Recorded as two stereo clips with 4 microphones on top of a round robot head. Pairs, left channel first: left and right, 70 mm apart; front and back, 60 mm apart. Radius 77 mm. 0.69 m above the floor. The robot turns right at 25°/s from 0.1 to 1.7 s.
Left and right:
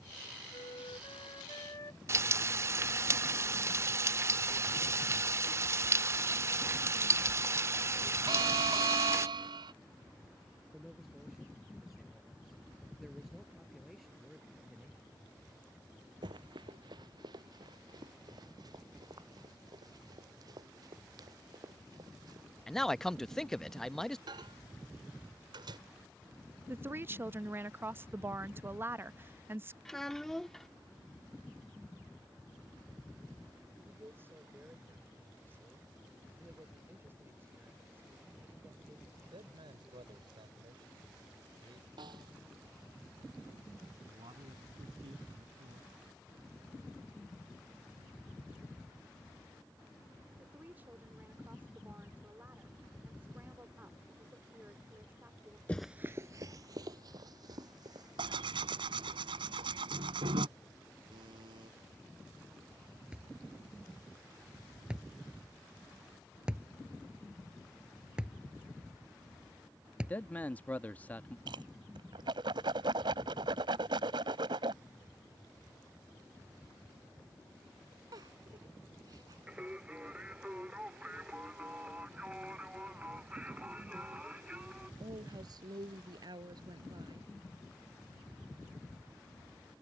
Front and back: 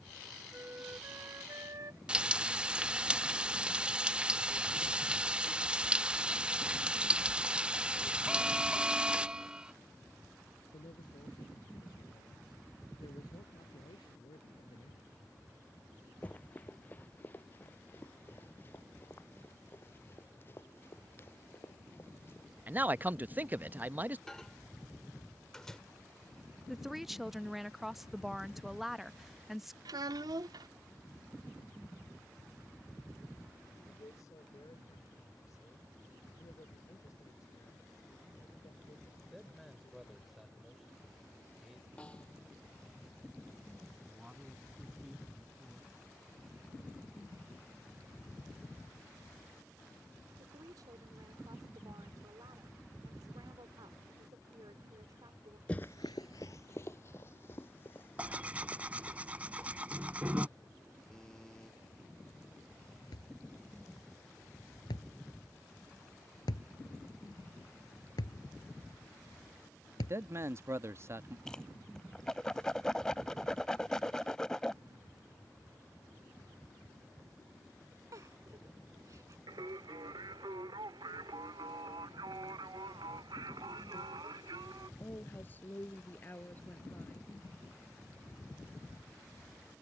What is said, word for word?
And now I come to think of it, I might as... The three children ran across the barn to a ladder and... Mommy? Dead man's brother assassination. Water is too deep in the pool. The three children ran across the barn to a ladder and scrambled up to disappear through a trapdoor. Dead man's brother sat... Oh, how slowly the hours went by.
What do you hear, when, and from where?
0.5 s a flute: 115° left; by 2.0 s 145° left
2.1 s frying: 115° right
8.3 s an alarm: 100° right
10.7 s a man speaking: straight ahead
16.2 s running footsteps: 70° right; by 22.4 s 60° right
22.7 s a man speaking: 165° left
24.3 s a microwave: 80° right
26.7 s a woman speaking: 95° right
29.9 s a child speaking: 175° left
33.9 s a woman speaking: 30° right
39.2 s a man speaking: 90° right
42.0 s a snare drum: 75° right
44.1 s a man speaking: 95° right
50.4 s a woman speaking: 160° right
55.7 s running footsteps: 50° left; by 59.2 s 65° right
58.2 s tearing paper: 105° right
61.1 s a buzzer: 80° right
63.1 s a thud: 15° right
70.0 s a man speaking: 155° left
71.5 s a whoosh: 80° right
78.1 s a giggle: 135° right
79.5 s singing: 170° right
85.0 s a woman speaking: 65° right